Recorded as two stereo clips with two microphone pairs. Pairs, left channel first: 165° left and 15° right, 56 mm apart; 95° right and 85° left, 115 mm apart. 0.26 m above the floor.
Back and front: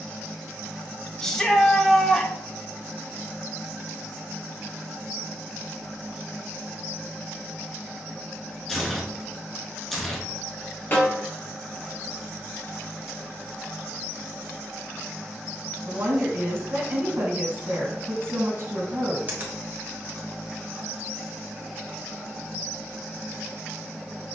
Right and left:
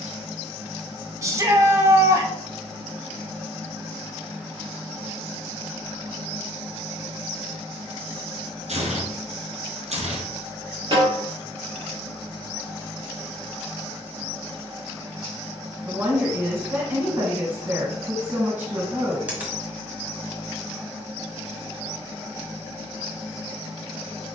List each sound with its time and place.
1.2 s a shout: 90° left, 1.0 m
8.7 s tearing paper: 80° left, 1.2 m
10.9 s a snare drum: 120° left, 2 m
15.8 s a woman speaking: 15° left, 2.5 m
19.3 s a finger snap: 15° left, 1.6 m